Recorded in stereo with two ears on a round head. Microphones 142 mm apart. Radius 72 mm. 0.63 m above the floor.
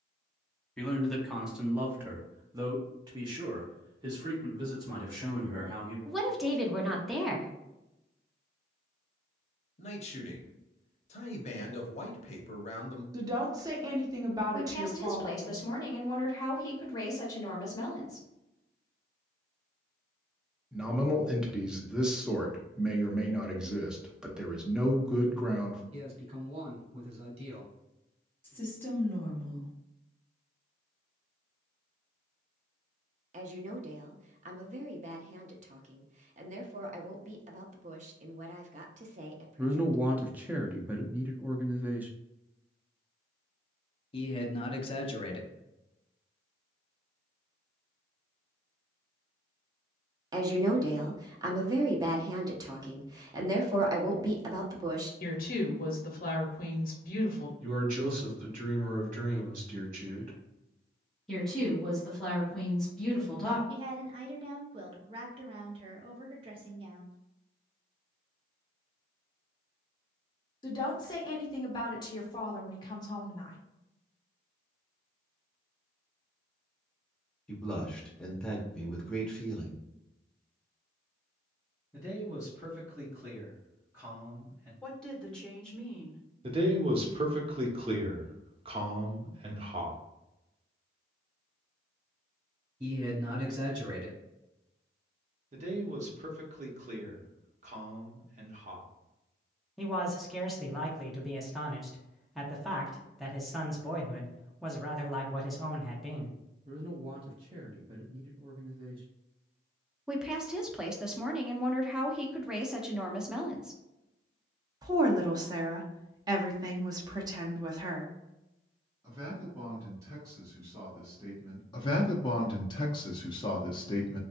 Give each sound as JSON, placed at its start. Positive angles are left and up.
{"t": 0.8, "sound": "a man speaking", "side_deg": 5, "distance_m": 1.0}
{"t": 6.0, "sound": "a woman speaking", "side_deg": 0, "distance_m": 0.8}
{"t": 9.8, "sound": "a man speaking", "side_deg": 40, "distance_m": 0.9}
{"t": 13.1, "sound": "a woman speaking", "side_deg": -25, "distance_m": 0.8}
{"t": 14.5, "sound": "a woman speaking", "side_deg": 25, "distance_m": 1.2}
{"t": 20.7, "sound": "a man speaking", "side_deg": -5, "distance_m": 0.7}
{"t": 25.9, "sound": "a man speaking", "side_deg": -40, "distance_m": 1.4}
{"t": 28.4, "sound": "a woman speaking", "side_deg": 15, "distance_m": 1.1}
{"t": 33.3, "sound": "a woman speaking", "side_deg": -50, "distance_m": 0.8}
{"t": 39.6, "sound": "a man speaking", "side_deg": -10, "distance_m": 0.5}
{"t": 44.1, "sound": "a man speaking", "side_deg": 35, "distance_m": 0.7}
{"t": 50.3, "sound": "a woman speaking", "side_deg": -25, "distance_m": 0.8}
{"t": 55.2, "sound": "a woman speaking", "side_deg": 60, "distance_m": 1.2}
{"t": 57.6, "sound": "a man speaking", "side_deg": -50, "distance_m": 1.8}
{"t": 61.3, "sound": "a woman speaking", "side_deg": 5, "distance_m": 1.2}
{"t": 63.7, "sound": "a woman speaking", "side_deg": -35, "distance_m": 0.7}
{"t": 70.6, "sound": "a woman speaking", "side_deg": 25, "distance_m": 1.0}
{"t": 77.5, "sound": "a man speaking", "side_deg": 5, "distance_m": 0.9}
{"t": 81.9, "sound": "a man speaking", "side_deg": 15, "distance_m": 2.0}
{"t": 84.8, "sound": "a woman speaking", "side_deg": 5, "distance_m": 1.6}
{"t": 86.4, "sound": "a man speaking", "side_deg": -35, "distance_m": 0.9}
{"t": 92.8, "sound": "a man speaking", "side_deg": -25, "distance_m": 1.7}
{"t": 95.5, "sound": "a man speaking", "side_deg": -50, "distance_m": 1.1}
{"t": 99.8, "sound": "a man speaking", "side_deg": 0, "distance_m": 0.8}
{"t": 106.7, "sound": "a man speaking", "side_deg": -35, "distance_m": 0.7}
{"t": 110.1, "sound": "a woman speaking", "side_deg": -5, "distance_m": 0.6}
{"t": 114.8, "sound": "a woman speaking", "side_deg": -25, "distance_m": 0.7}
{"t": 119.0, "sound": "a man speaking", "side_deg": -20, "distance_m": 1.4}
{"t": 121.7, "sound": "a man speaking", "side_deg": 30, "distance_m": 0.6}